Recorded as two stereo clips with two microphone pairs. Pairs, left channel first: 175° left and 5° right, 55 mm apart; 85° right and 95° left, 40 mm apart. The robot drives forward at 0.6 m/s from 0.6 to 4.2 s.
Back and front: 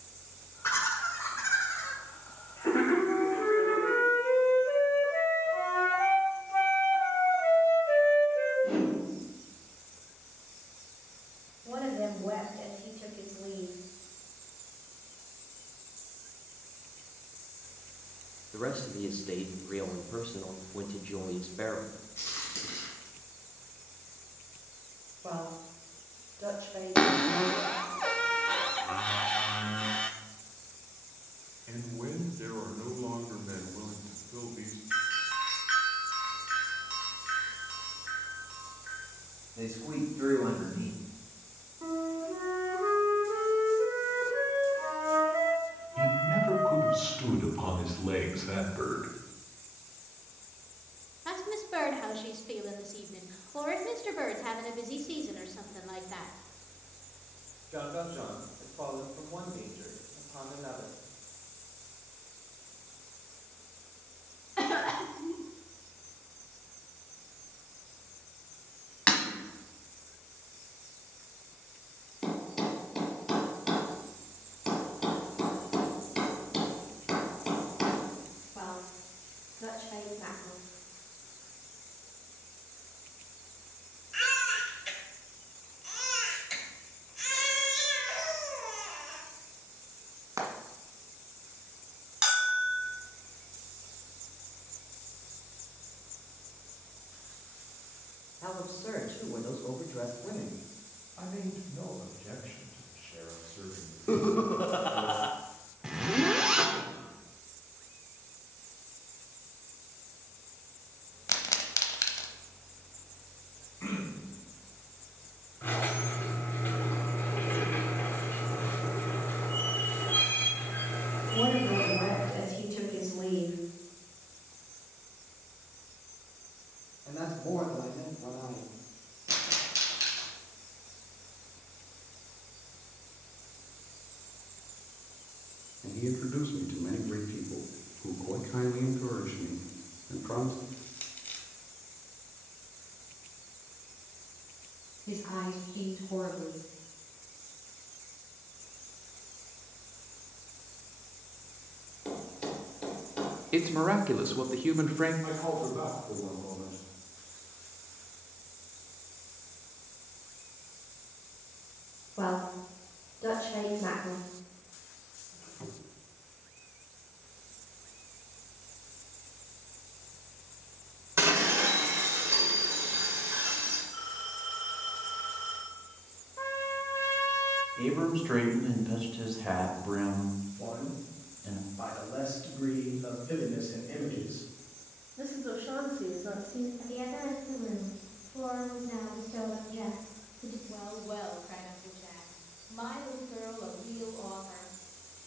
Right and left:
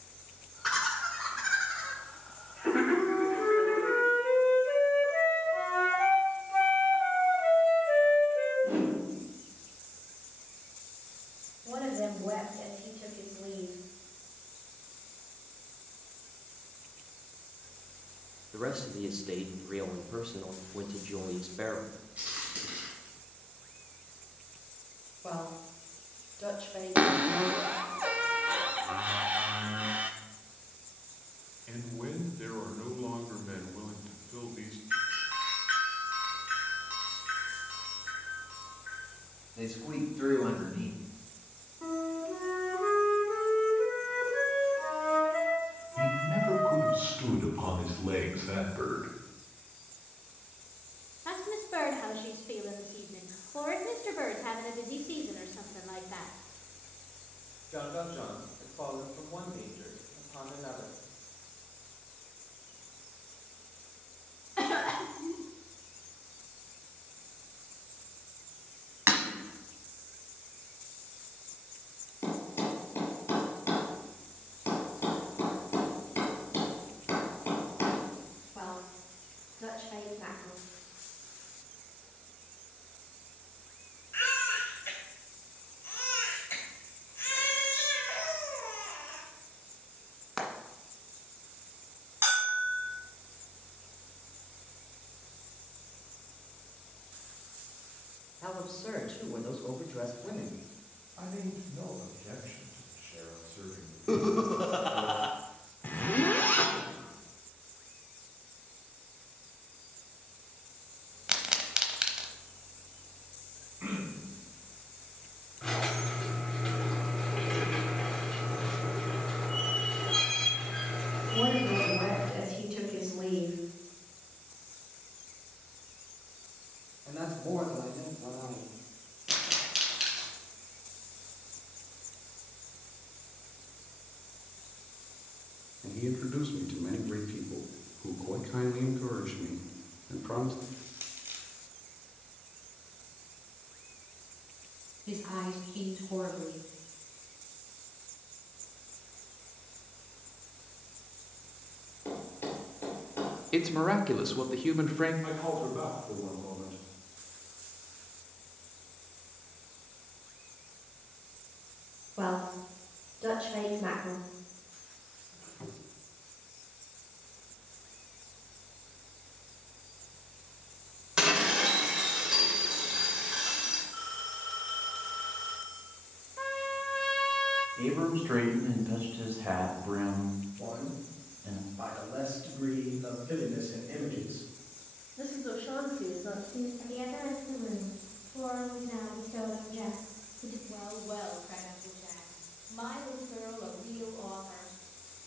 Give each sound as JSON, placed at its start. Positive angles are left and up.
{"t": 0.6, "sound": "laughter", "azimuth_deg": -170, "distance_m": 1.2}
{"t": 3.0, "sound": "a flute", "azimuth_deg": -125, "distance_m": 1.4}
{"t": 8.6, "sound": "a whoosh", "azimuth_deg": 90, "distance_m": 3.0}
{"t": 11.7, "sound": "a woman speaking", "azimuth_deg": 50, "distance_m": 2.5}
{"t": 18.5, "sound": "a man speaking", "azimuth_deg": 150, "distance_m": 0.9}
{"t": 22.2, "sound": "a crack", "azimuth_deg": 145, "distance_m": 3.0}
{"t": 25.2, "sound": "a woman speaking", "azimuth_deg": -15, "distance_m": 2.0}
{"t": 26.9, "sound": "a cupboard door", "azimuth_deg": 115, "distance_m": 0.6}
{"t": 31.7, "sound": "a man speaking", "azimuth_deg": 0, "distance_m": 1.4}
{"t": 34.9, "sound": "a doorbell", "azimuth_deg": 55, "distance_m": 2.0}
{"t": 39.6, "sound": "a man speaking", "azimuth_deg": 5, "distance_m": 2.5}
{"t": 41.8, "sound": "a flute", "azimuth_deg": 0, "distance_m": 2.0}
{"t": 46.0, "sound": "a man speaking", "azimuth_deg": 75, "distance_m": 1.8}
{"t": 51.2, "sound": "a woman speaking", "azimuth_deg": -100, "distance_m": 1.1}
{"t": 57.7, "sound": "a man speaking", "azimuth_deg": -50, "distance_m": 1.4}
{"t": 64.6, "sound": "a cough", "azimuth_deg": -125, "distance_m": 0.9}
{"t": 69.1, "sound": "breaking glass", "azimuth_deg": 105, "distance_m": 1.6}
{"t": 72.2, "sound": "a thud", "azimuth_deg": -100, "distance_m": 2.5}
{"t": 78.5, "sound": "a woman speaking", "azimuth_deg": -150, "distance_m": 3.5}
{"t": 84.1, "sound": "a baby crying", "azimuth_deg": -100, "distance_m": 2.0}
{"t": 90.4, "sound": "frying", "azimuth_deg": 5, "distance_m": 1.6}
{"t": 92.2, "sound": "a bell", "azimuth_deg": 70, "distance_m": 3.0}
{"t": 98.4, "sound": "a man speaking", "azimuth_deg": -155, "distance_m": 1.7}
{"t": 101.2, "sound": "a man speaking", "azimuth_deg": 90, "distance_m": 2.5}
{"t": 104.1, "sound": "laughter", "azimuth_deg": -165, "distance_m": 0.7}
{"t": 105.8, "sound": "a zipper", "azimuth_deg": -75, "distance_m": 0.7}
{"t": 111.3, "sound": "a pop", "azimuth_deg": 170, "distance_m": 0.9}
{"t": 113.8, "sound": "throat clearing", "azimuth_deg": 135, "distance_m": 2.5}
{"t": 115.6, "sound": "a squeak", "azimuth_deg": -155, "distance_m": 0.9}
{"t": 121.3, "sound": "a woman speaking", "azimuth_deg": 170, "distance_m": 4.5}
{"t": 127.0, "sound": "a man speaking", "azimuth_deg": 155, "distance_m": 3.0}
{"t": 129.3, "sound": "a pop", "azimuth_deg": 15, "distance_m": 4.5}
{"t": 135.8, "sound": "a man speaking", "azimuth_deg": -160, "distance_m": 1.4}
{"t": 140.7, "sound": "crushing", "azimuth_deg": 115, "distance_m": 1.2}
{"t": 145.1, "sound": "a woman speaking", "azimuth_deg": 160, "distance_m": 3.0}
{"t": 152.1, "sound": "a thud", "azimuth_deg": -115, "distance_m": 2.5}
{"t": 153.5, "sound": "a woman speaking", "azimuth_deg": -15, "distance_m": 0.8}
{"t": 155.2, "sound": "a man speaking", "azimuth_deg": 25, "distance_m": 4.5}
{"t": 162.2, "sound": "a woman speaking", "azimuth_deg": 155, "distance_m": 1.7}
{"t": 165.3, "sound": "a squeak", "azimuth_deg": -120, "distance_m": 1.2}
{"t": 171.2, "sound": "dishes clattering", "azimuth_deg": 25, "distance_m": 1.4}
{"t": 173.9, "sound": "a phone ringing", "azimuth_deg": -170, "distance_m": 3.0}
{"t": 176.4, "sound": "a trumpet", "azimuth_deg": -160, "distance_m": 0.7}
{"t": 177.8, "sound": "a man speaking", "azimuth_deg": 75, "distance_m": 1.8}
{"t": 180.6, "sound": "a man speaking", "azimuth_deg": 120, "distance_m": 3.0}
{"t": 185.2, "sound": "a woman speaking", "azimuth_deg": -40, "distance_m": 1.5}
{"t": 186.8, "sound": "a woman speaking", "azimuth_deg": -125, "distance_m": 2.5}
{"t": 190.6, "sound": "a woman speaking", "azimuth_deg": -130, "distance_m": 2.5}